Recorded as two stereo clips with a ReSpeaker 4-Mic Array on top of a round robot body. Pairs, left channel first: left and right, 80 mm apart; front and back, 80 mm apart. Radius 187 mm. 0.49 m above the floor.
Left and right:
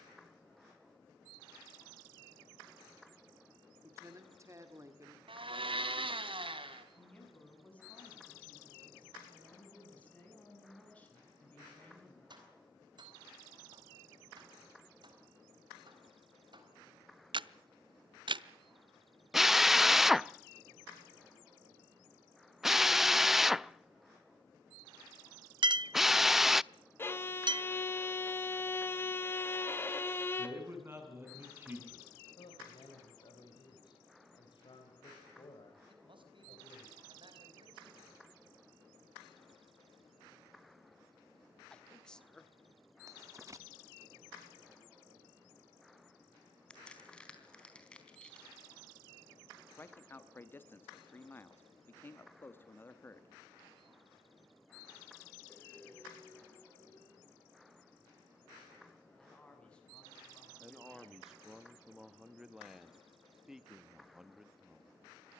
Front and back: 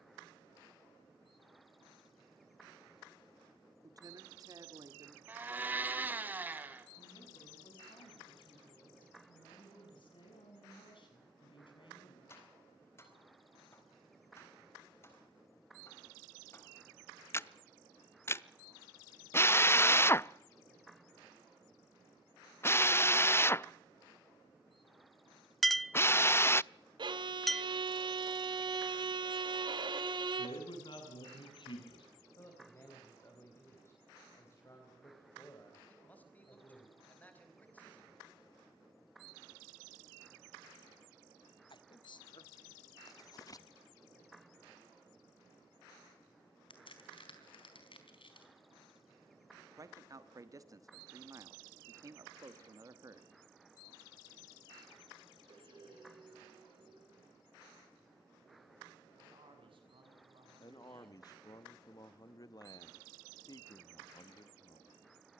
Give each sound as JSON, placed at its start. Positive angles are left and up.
{"t": 3.8, "sound": "a man speaking", "azimuth_deg": -140, "distance_m": 2.5}
{"t": 5.3, "sound": "a blender", "azimuth_deg": -110, "distance_m": 1.3}
{"t": 7.0, "sound": "a woman speaking", "azimuth_deg": 20, "distance_m": 7.5}
{"t": 12.3, "sound": "tapping", "azimuth_deg": -60, "distance_m": 4.5}
{"t": 17.3, "sound": "a camera shutter", "azimuth_deg": -60, "distance_m": 0.6}
{"t": 19.3, "sound": "a drill", "azimuth_deg": -5, "distance_m": 0.6}
{"t": 25.6, "sound": "a clink", "azimuth_deg": -85, "distance_m": 0.5}
{"t": 27.0, "sound": "a violin", "azimuth_deg": 155, "distance_m": 1.9}
{"t": 30.4, "sound": "a man speaking", "azimuth_deg": -25, "distance_m": 7.5}
{"t": 32.4, "sound": "a man speaking", "azimuth_deg": 60, "distance_m": 3.5}
{"t": 35.9, "sound": "a man speaking", "azimuth_deg": -70, "distance_m": 5.0}
{"t": 41.7, "sound": "a man speaking", "azimuth_deg": 10, "distance_m": 1.7}
{"t": 43.1, "sound": "writing", "azimuth_deg": -40, "distance_m": 1.3}
{"t": 46.7, "sound": "a crack", "azimuth_deg": 15, "distance_m": 4.0}
{"t": 49.8, "sound": "a man speaking", "azimuth_deg": 150, "distance_m": 1.6}
{"t": 55.5, "sound": "breathing", "azimuth_deg": 160, "distance_m": 5.5}
{"t": 59.2, "sound": "a man speaking", "azimuth_deg": 170, "distance_m": 7.0}
{"t": 60.6, "sound": "a man speaking", "azimuth_deg": -5, "distance_m": 0.8}